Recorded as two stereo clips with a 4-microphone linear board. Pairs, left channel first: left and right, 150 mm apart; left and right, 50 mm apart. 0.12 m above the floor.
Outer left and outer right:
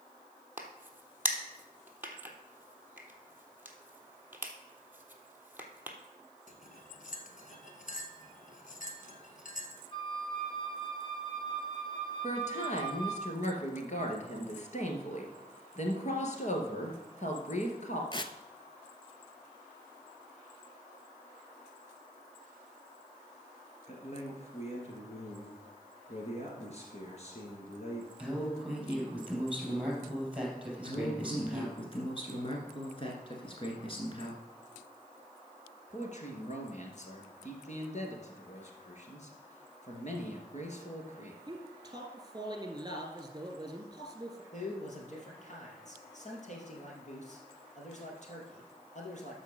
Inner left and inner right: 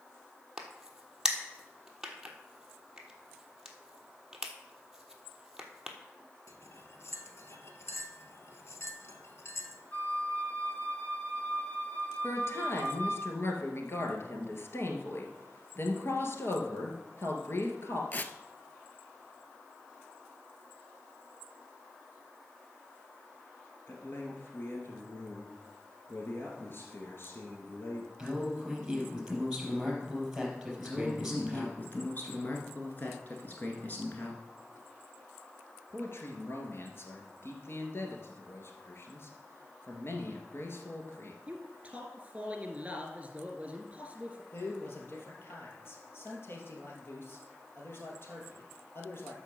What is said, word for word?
For a time, Mister Murphy regarded him disdainfully, then crossed over, held brief call. At length we entered a room where the atmosphere seemed late. How acquainted with the most remarkable effect of his great missing power, with the most remarkable effect of his great missing power. Poetry and romance are deeply indebted to the Rosicrucians for many a graceful creed. You talk of falling in love as though it was impossible for... Who was of different kinds. Some tasting like goose, others like turkey, others like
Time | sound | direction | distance
0.6 | a crack | 15° right (ahead or behind) | 1.2 m
6.5 | cutlery clinking | 60° left (ahead or behind) | 1.2 m
9.9 | a flute | 35° left (ahead or behind) | 1.6 m
12.2 | a woman speaking | 50° left (ahead or behind) | 1.8 m
18.1 | tearing paper | 30° left (ahead or behind) | 0.6 m
23.9 | a man speaking | 45° left (ahead or behind) | 1.9 m
28.2 | a man speaking | 10° right (ahead or behind) | 3.5 m
30.8 | a man speaking | 35° left (ahead or behind) | 1.5 m
35.9 | a man speaking | 50° left (ahead or behind) | 1.9 m
41.5 | a man speaking | 25° right (ahead or behind) | 2 m
44.5 | a man speaking | 50° left (ahead or behind) | 2.5 m